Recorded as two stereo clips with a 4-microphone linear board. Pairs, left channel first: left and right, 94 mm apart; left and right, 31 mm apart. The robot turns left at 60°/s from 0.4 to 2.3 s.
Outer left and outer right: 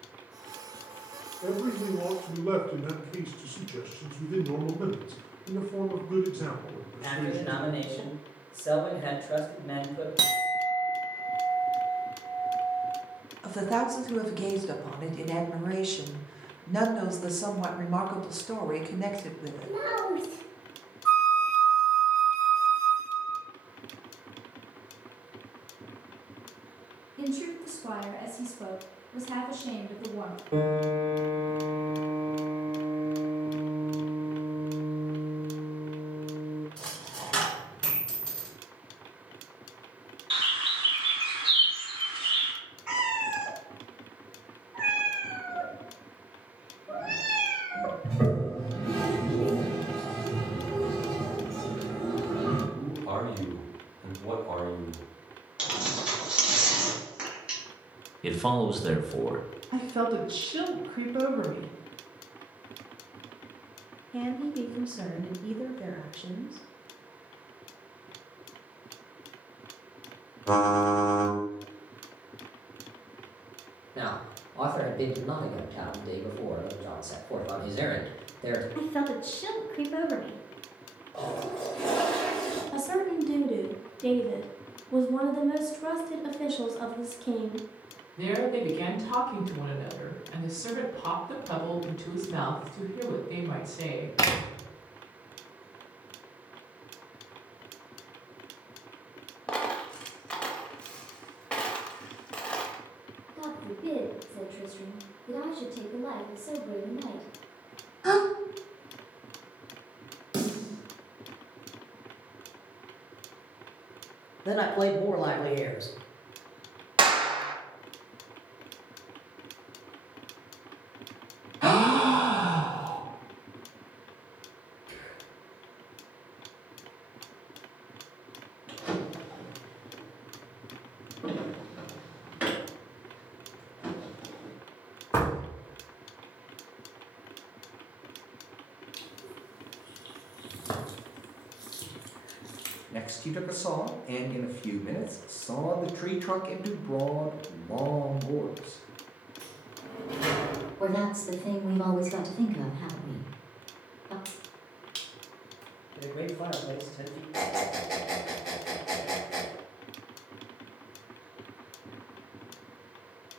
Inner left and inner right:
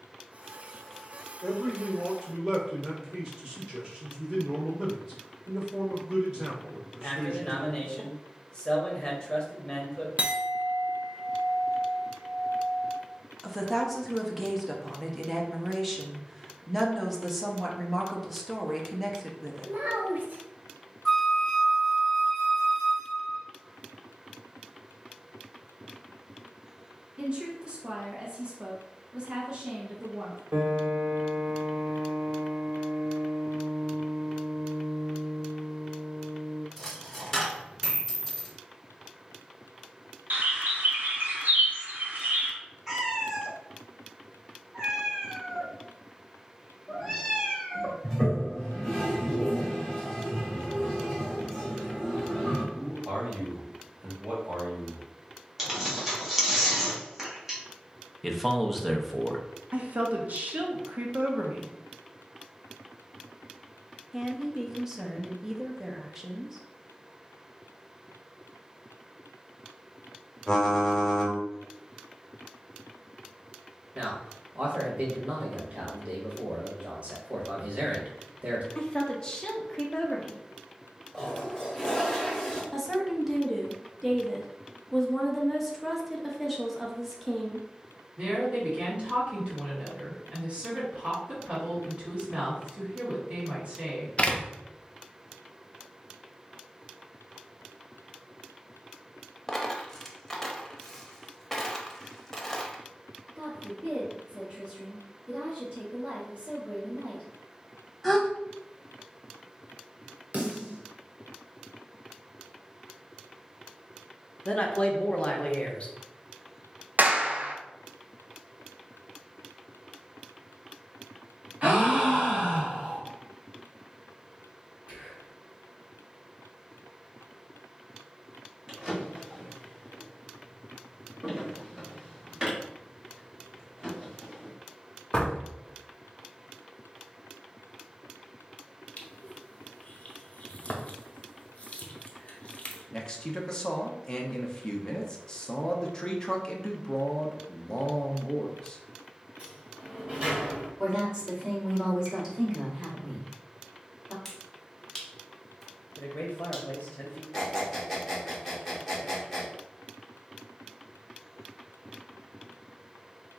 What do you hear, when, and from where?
1.4 s a man speaking: 110° right, 2 m; by 8.0 s 165° right, 2 m
7.0 s a man speaking: 20° left (ahead or behind), 1.3 m
10.2 s a clink: 50° right (ahead or behind), 0.5 m
13.4 s a woman speaking: 5° right (ahead or behind), 0.8 m
19.7 s a child speaking: 70° right (ahead or behind), 0.6 m
21.1 s a flute: 10° left (ahead or behind), 0.9 m
27.2 s a woman speaking: 30° right (ahead or behind), 0.7 m
30.5 s a piano: 75° right (ahead or behind), 0.6 m
36.8 s a dropped coin: 10° left (ahead or behind), 1.3 m
40.3 s a bird: 70° right (ahead or behind), 1.0 m
42.9 s a cat meowing: 10° right (ahead or behind), 1.0 m
48.0 s a toilet flushing: 5° left (ahead or behind), 2 m
52.8 s a man speaking: 45° right (ahead or behind), 1.5 m
55.6 s tearing paper: 10° right (ahead or behind), 1.2 m
58.2 s a man speaking: 5° right (ahead or behind), 0.5 m
59.7 s a woman speaking: 60° right (ahead or behind), 0.8 m
64.1 s a woman speaking: 15° right (ahead or behind), 0.7 m
70.5 s typing on a keyboard: 20° left (ahead or behind), 1.0 m
74.0 s a man speaking: 50° right (ahead or behind), 1.4 m
78.8 s a woman speaking: 20° left (ahead or behind), 0.6 m
81.1 s a toilet flushing: 5° left (ahead or behind), 1.3 m
82.7 s a woman speaking: 5° right (ahead or behind), 0.8 m
88.2 s a woman speaking: 40° right (ahead or behind), 2.0 m
94.2 s a door slam: 35° left (ahead or behind), 0.6 m
99.5 s a dropped coin: 10° left (ahead or behind), 0.7 m
103.3 s a woman speaking: 25° right (ahead or behind), 1.4 m
108.0 s a gasp: 5° left (ahead or behind), 0.8 m
110.3 s a snare drum: 45° right (ahead or behind), 1.4 m
114.5 s a man speaking: 35° left (ahead or behind), 0.7 m
117.0 s a clap: 65° right (ahead or behind), 0.5 m
121.6 s a gasp: 40° right (ahead or behind), 1.6 m
124.9 s whispering: 35° right (ahead or behind), 2 m
128.7 s a drawer: 20° right (ahead or behind), 1.7 m
135.1 s a door slam: 25° left (ahead or behind), 0.9 m
139.0 s crushing: 45° left (ahead or behind), 0.6 m
142.9 s a man speaking: 20° left (ahead or behind), 0.5 m
149.4 s a sliding door: 35° right (ahead or behind), 1.8 m
150.8 s a woman speaking: 15° right (ahead or behind), 2.0 m
154.2 s a finger snap: 10° left (ahead or behind), 0.8 m
156.0 s a man speaking: 60° left (ahead or behind), 0.7 m
157.3 s a squeak: centre (ahead or behind), 1.5 m